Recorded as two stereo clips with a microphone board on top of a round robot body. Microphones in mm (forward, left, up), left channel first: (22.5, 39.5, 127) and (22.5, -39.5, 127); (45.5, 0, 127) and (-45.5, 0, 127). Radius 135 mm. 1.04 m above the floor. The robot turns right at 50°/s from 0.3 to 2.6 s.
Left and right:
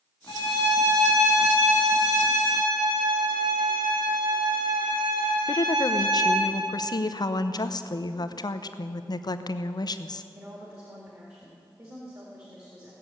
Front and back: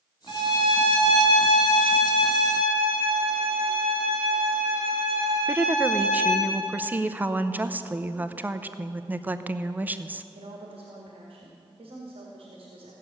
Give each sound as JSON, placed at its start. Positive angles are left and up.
{"t": 0.3, "sound": "a violin", "azimuth_deg": 130, "distance_m": 4.0}
{"t": 5.5, "sound": "a woman speaking", "azimuth_deg": 110, "distance_m": 0.7}
{"t": 10.3, "sound": "a woman speaking", "azimuth_deg": -145, "distance_m": 2.0}